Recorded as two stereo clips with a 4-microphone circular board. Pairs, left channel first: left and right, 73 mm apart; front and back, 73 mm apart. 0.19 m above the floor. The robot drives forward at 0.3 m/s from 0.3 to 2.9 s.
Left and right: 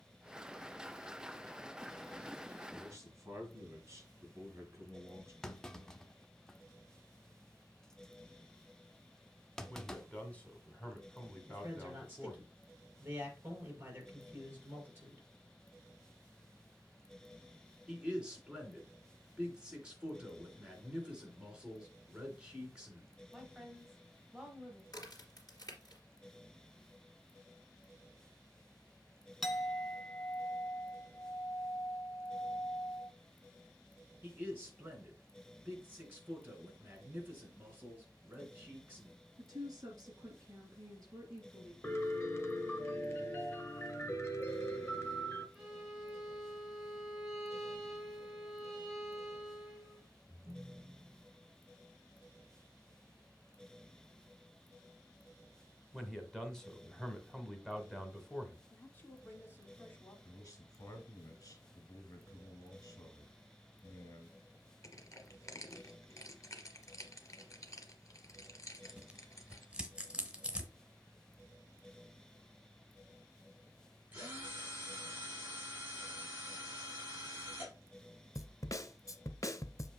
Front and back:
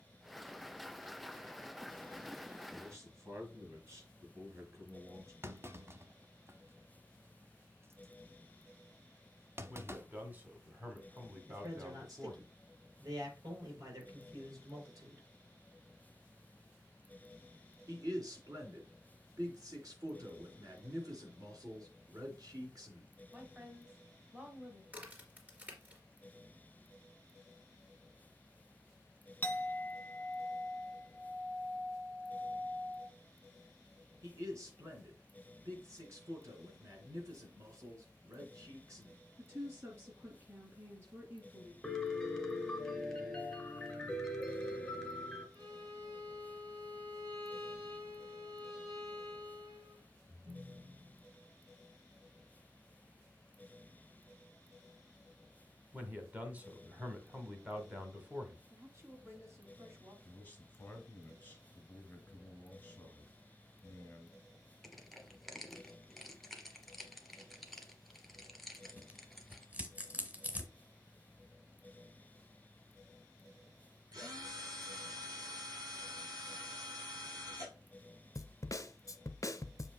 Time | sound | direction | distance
2.7 | a man speaking | 135° right | 3 m
5.4 | a clunk | 170° left | 0.6 m
9.7 | a man speaking | 145° left | 1.8 m
11.5 | a man speaking | 145° right | 4.5 m
17.9 | a man speaking | 165° right | 3 m
23.3 | a woman speaking | 155° right | 1.4 m
24.9 | a crack | 110° left | 2.5 m
29.4 | a clink | straight ahead | 1.0 m
34.2 | a man speaking | 150° right | 3 m
39.4 | a woman speaking | 125° right | 5 m
41.8 | a piano | 75° left | 1.3 m
45.5 | a violin | 170° right | 3 m
50.3 | a ringtone | 130° right | 3.5 m
55.9 | a man speaking | 165° left | 1.3 m
58.7 | a man speaking | 140° left | 2 m
60.2 | a man speaking | 60° left | 2 m
64.8 | crushing | 90° left | 1.2 m
69.0 | tearing paper | 140° right | 1.1 m
74.1 | a drill | 150° right | 4.5 m
78.3 | a snare drum | 45° left | 0.6 m